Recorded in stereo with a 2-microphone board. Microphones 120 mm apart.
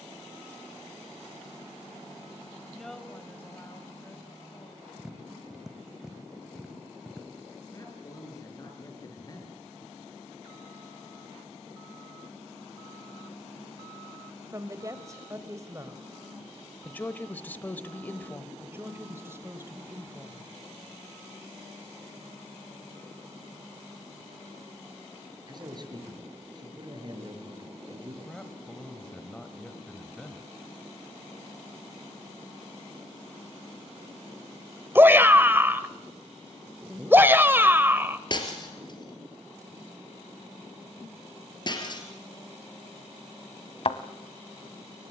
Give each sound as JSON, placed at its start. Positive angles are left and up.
{"t": 2.7, "sound": "a woman speaking", "side_deg": 0, "distance_m": 1.7}
{"t": 5.0, "sound": "tapping", "side_deg": -5, "distance_m": 1.8}
{"t": 7.7, "sound": "a man speaking", "side_deg": 30, "distance_m": 6.5}
{"t": 14.5, "sound": "a woman speaking", "side_deg": -25, "distance_m": 1.6}
{"t": 16.8, "sound": "a woman speaking", "side_deg": 15, "distance_m": 0.9}
{"t": 18.6, "sound": "a woman speaking", "side_deg": -20, "distance_m": 1.3}
{"t": 25.5, "sound": "a man speaking", "side_deg": -35, "distance_m": 5.5}
{"t": 28.2, "sound": "a man speaking", "side_deg": 5, "distance_m": 1.7}
{"t": 35.0, "sound": "a shout", "side_deg": -20, "distance_m": 1.0}
{"t": 38.3, "sound": "breaking glass", "side_deg": 35, "distance_m": 3.5}
{"t": 43.9, "sound": "a thud", "side_deg": 55, "distance_m": 1.1}